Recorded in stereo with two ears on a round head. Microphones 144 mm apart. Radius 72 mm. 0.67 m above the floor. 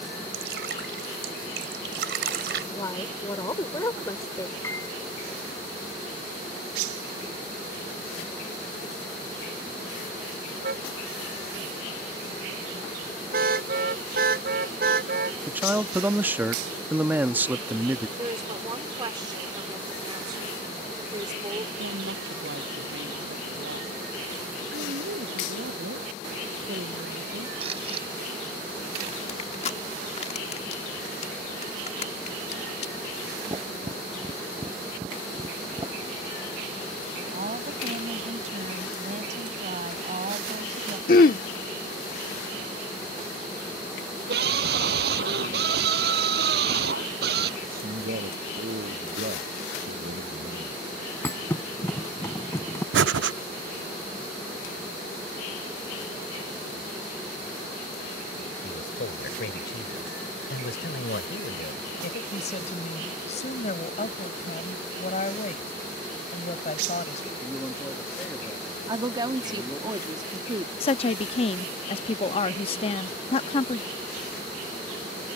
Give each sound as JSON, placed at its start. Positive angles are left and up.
{"t": 0.3, "sound": "dripping", "side_deg": -75}
{"t": 2.7, "sound": "a woman speaking", "side_deg": 20}
{"t": 4.6, "sound": "a piano", "side_deg": 20}
{"t": 10.6, "sound": "a car horn", "side_deg": -60}
{"t": 15.5, "sound": "a man speaking", "side_deg": -10}
{"t": 18.2, "sound": "a woman speaking", "side_deg": -30}
{"t": 21.8, "sound": "a woman speaking", "side_deg": -80}
{"t": 24.7, "sound": "a woman speaking", "side_deg": -70}
{"t": 27.6, "sound": "a camera shutter", "side_deg": -40}
{"t": 29.3, "sound": "crushing", "side_deg": 40}
{"t": 33.5, "sound": "tapping", "side_deg": -25}
{"t": 37.3, "sound": "a woman speaking", "side_deg": -45}
{"t": 41.1, "sound": "throat clearing", "side_deg": 55}
{"t": 44.3, "sound": "a scream", "side_deg": -70}
{"t": 47.6, "sound": "a man speaking", "side_deg": -60}
{"t": 51.2, "sound": "a thud", "side_deg": 15}
{"t": 52.9, "sound": "breathing", "side_deg": -85}
{"t": 58.6, "sound": "a man speaking", "side_deg": 70}
{"t": 62.3, "sound": "a woman speaking", "side_deg": 45}
{"t": 67.4, "sound": "a man speaking", "side_deg": 5}
{"t": 68.9, "sound": "a woman speaking", "side_deg": -25}
{"t": 70.8, "sound": "a woman speaking", "side_deg": 35}